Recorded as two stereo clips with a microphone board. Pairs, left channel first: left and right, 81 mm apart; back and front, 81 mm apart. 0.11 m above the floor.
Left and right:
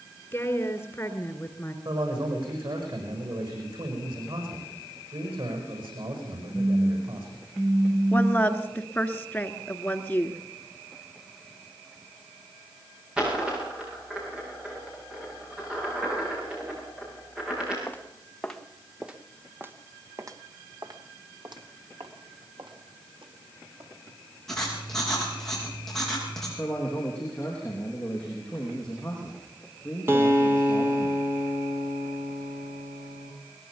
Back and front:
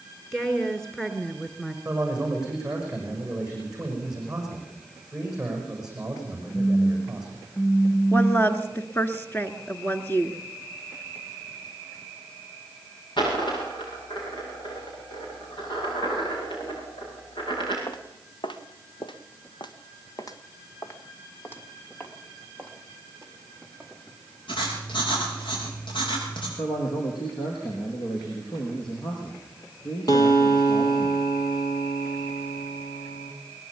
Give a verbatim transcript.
Gaia is pregnant with my. So long as only two terms come in, the relation between is impossible. Three terms are the smallest number that render it possible. One loves the first strength of one's youth. So long as only two terms come in, the relation between is impossible. Three terms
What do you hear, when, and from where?
0.3 s a woman speaking: 105° left, 1.4 m
1.9 s a man speaking: 80° right, 8 m
6.5 s a phone buzzing: 155° right, 8.5 m
8.1 s a woman speaking: 145° left, 1.5 m
13.2 s a dropped coin: 170° right, 8.5 m
17.9 s footsteps: 160° left, 2 m; by 23.9 s 100° right, 4.5 m
24.5 s writing: 175° left, 8 m
26.6 s a man speaking: 170° left, 4.5 m
30.1 s a guitar: 150° right, 3 m